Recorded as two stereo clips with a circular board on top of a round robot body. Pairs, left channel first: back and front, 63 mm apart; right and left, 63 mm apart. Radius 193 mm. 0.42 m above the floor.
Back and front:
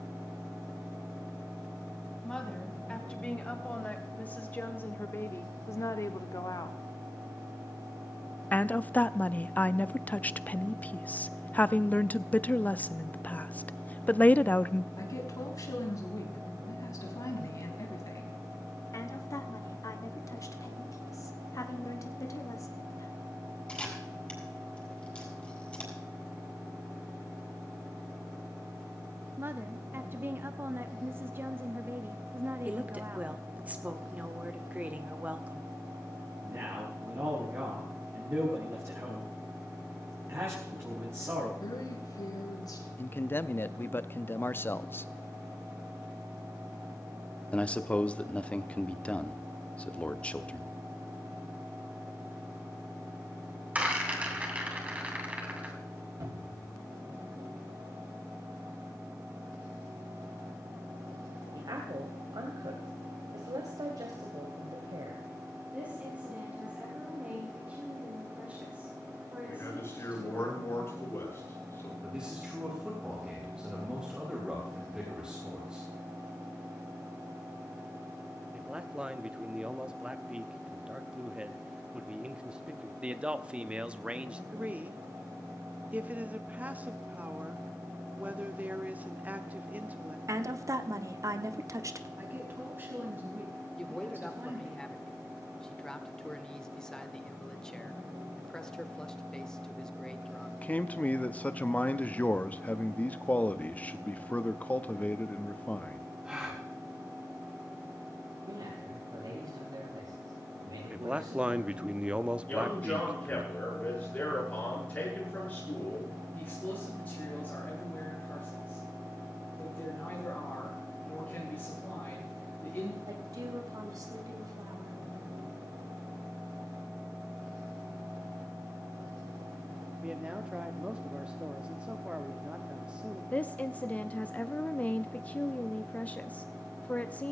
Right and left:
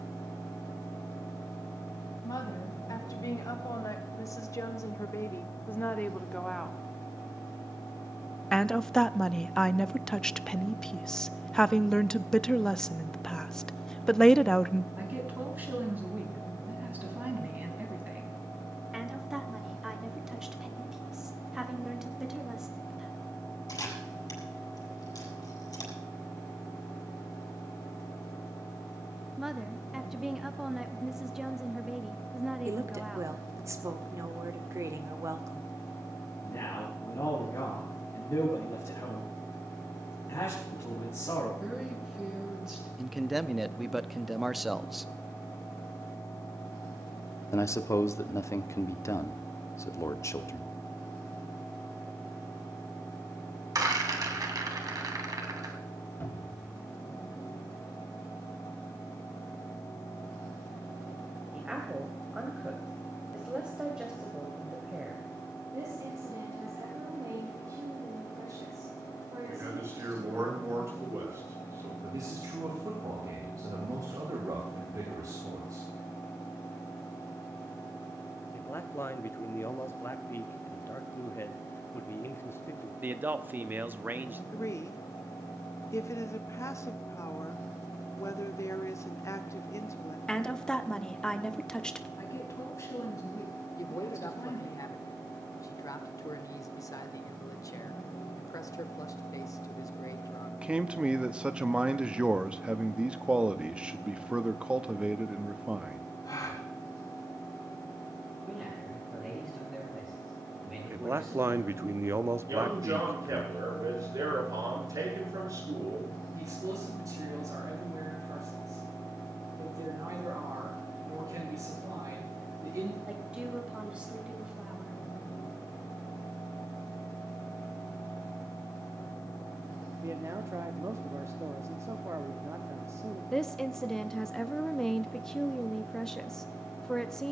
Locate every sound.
2.2 s a woman speaking: 100° right, 3.5 m; by 6.8 s straight behind, 1.3 m
8.5 s a woman speaking: 155° right, 0.8 m
15.0 s a woman speaking: 150° left, 4.5 m
18.9 s a woman speaking: 170° left, 1.9 m
23.7 s a camera shutter: 105° right, 5 m
29.4 s a woman speaking: 10° left, 1.3 m
32.6 s a woman speaking: 65° left, 1.9 m
36.4 s a man speaking: 45° right, 5 m
41.6 s a woman speaking: 170° left, 7 m
43.0 s a man speaking: 175° left, 0.9 m
47.5 s a man speaking: 110° right, 1.2 m
53.8 s a rattle: 70° left, 3 m
56.2 s a cupboard door: 35° right, 4 m
61.5 s a woman speaking: 15° left, 2.5 m
65.7 s a woman speaking: 70° left, 4.5 m
69.5 s a man speaking: 130° left, 8 m
72.0 s a man speaking: 75° left, 4 m
78.5 s a man speaking: 70° right, 1.3 m
83.0 s a man speaking: 60° left, 1.2 m
84.5 s a woman speaking: 60° right, 1.6 m
90.3 s a woman speaking: 15° right, 1.5 m
92.2 s a woman speaking: 55° right, 4.5 m
93.8 s a man speaking: 100° right, 1.8 m
100.6 s a man speaking: 145° left, 1.1 m
106.2 s a gasp: 75° right, 5 m
108.5 s a man speaking: 15° left, 6.5 m
110.9 s a man speaking: 70° left, 0.9 m
112.5 s a man speaking: 115° left, 8.5 m
116.3 s a man speaking: 110° left, 8.5 m
123.1 s a woman speaking: 20° left, 4 m
130.0 s a man speaking: 70° left, 1.2 m
133.3 s a woman speaking: 160° right, 1.0 m